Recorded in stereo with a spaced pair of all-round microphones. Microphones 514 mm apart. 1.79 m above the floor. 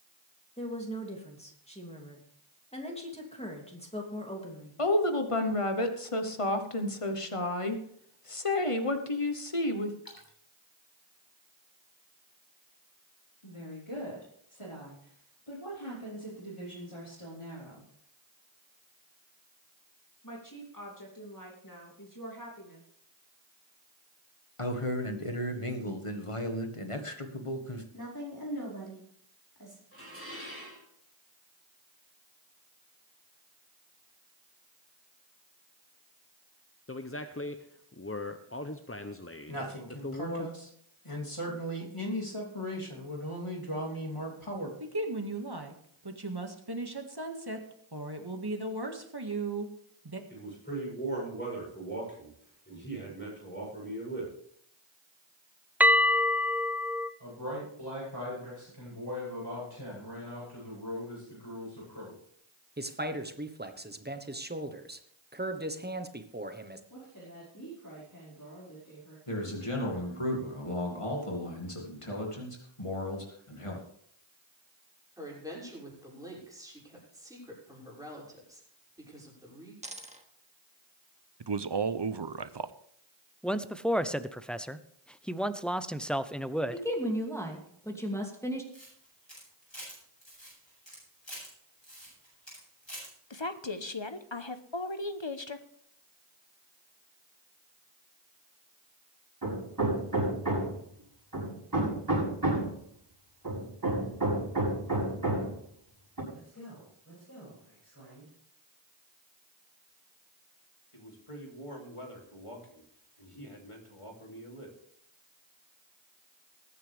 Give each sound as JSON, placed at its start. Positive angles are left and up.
{"t": 0.6, "sound": "a woman speaking", "side_deg": 10, "distance_m": 3.0}
{"t": 4.8, "sound": "a woman speaking", "side_deg": 85, "distance_m": 1.2}
{"t": 10.1, "sound": "a splash", "side_deg": 40, "distance_m": 3.0}
{"t": 13.4, "sound": "a woman speaking", "side_deg": 75, "distance_m": 5.0}
{"t": 20.2, "sound": "a woman speaking", "side_deg": 40, "distance_m": 3.0}
{"t": 24.6, "sound": "a man speaking", "side_deg": 80, "distance_m": 1.7}
{"t": 27.9, "sound": "a woman speaking", "side_deg": 45, "distance_m": 5.0}
{"t": 29.9, "sound": "dishes clattering", "side_deg": 25, "distance_m": 6.0}
{"t": 36.9, "sound": "a man speaking", "side_deg": 25, "distance_m": 0.7}
{"t": 39.5, "sound": "a man speaking", "side_deg": 75, "distance_m": 3.5}
{"t": 44.8, "sound": "a woman speaking", "side_deg": -50, "distance_m": 1.9}
{"t": 50.3, "sound": "a man speaking", "side_deg": 20, "distance_m": 7.5}
{"t": 55.8, "sound": "a bell", "side_deg": -5, "distance_m": 0.5}
{"t": 57.2, "sound": "a man speaking", "side_deg": 50, "distance_m": 8.5}
{"t": 62.8, "sound": "a man speaking", "side_deg": -20, "distance_m": 1.1}
{"t": 66.9, "sound": "a woman speaking", "side_deg": 40, "distance_m": 5.0}
{"t": 69.3, "sound": "a man speaking", "side_deg": 80, "distance_m": 2.5}
{"t": 75.2, "sound": "a woman speaking", "side_deg": -5, "distance_m": 6.0}
{"t": 79.8, "sound": "a dropped coin", "side_deg": -15, "distance_m": 1.2}
{"t": 81.4, "sound": "a man speaking", "side_deg": -55, "distance_m": 0.7}
{"t": 83.4, "sound": "a man speaking", "side_deg": 0, "distance_m": 0.7}
{"t": 86.7, "sound": "a woman speaking", "side_deg": 5, "distance_m": 2.5}
{"t": 88.7, "sound": "a camera shutter", "side_deg": 60, "distance_m": 8.0}
{"t": 93.3, "sound": "a woman speaking", "side_deg": 60, "distance_m": 1.0}
{"t": 99.4, "sound": "hammering", "side_deg": -40, "distance_m": 6.5}
{"t": 106.3, "sound": "a man speaking", "side_deg": 30, "distance_m": 9.5}
{"t": 110.9, "sound": "a man speaking", "side_deg": 80, "distance_m": 3.0}